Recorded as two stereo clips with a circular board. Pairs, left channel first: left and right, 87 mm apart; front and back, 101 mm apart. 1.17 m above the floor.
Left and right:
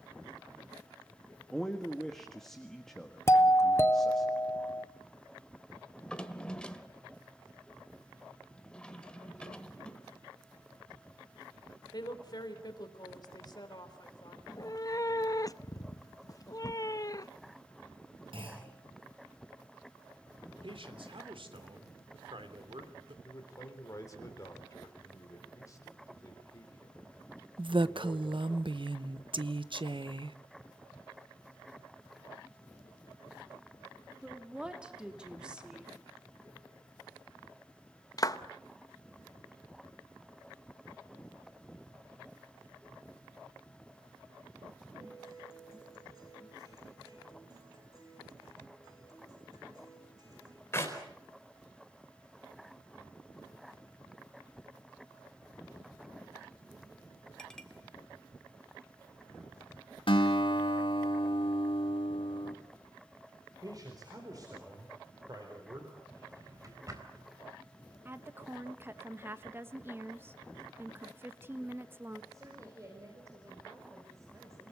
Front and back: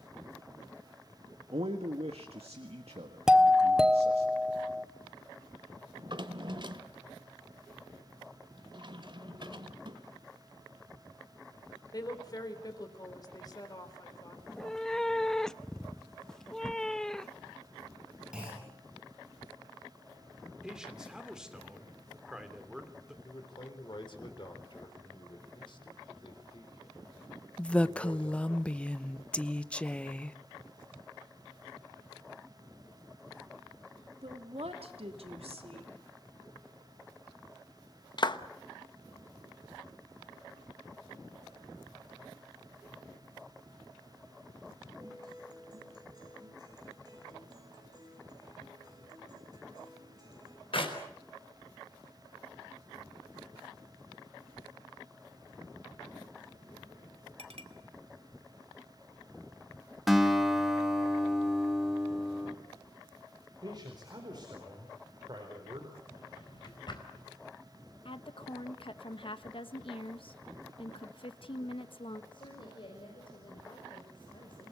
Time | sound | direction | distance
1.5 | a man speaking | 175° left | 1.4 m
3.3 | a doorbell | 105° left | 1.2 m
6.0 | a drawer | 165° left | 1.3 m
11.9 | a woman speaking | 50° left | 3.5 m
14.4 | a cat meowing | 80° left | 0.5 m
18.3 | a clunk | 100° right | 9.5 m
20.6 | a man speaking | 95° right | 3 m
23.2 | a man speaking | 35° left | 3 m
27.6 | a woman speaking | 80° right | 0.9 m
34.2 | a woman speaking | 170° right | 2.5 m
38.2 | a clap | 40° left | 1.1 m
45.0 | a guitar | 135° right | 5.5 m
50.7 | a clap | 30° left | 4.5 m
57.4 | a clink | 170° left | 2 m
60.1 | a guitar | 90° left | 2 m
63.6 | a man speaking | 135° right | 4 m
66.2 | a drawer | 40° right | 3.5 m
68.0 | a woman speaking | 30° right | 1.5 m
72.3 | a woman speaking | 35° right | 6 m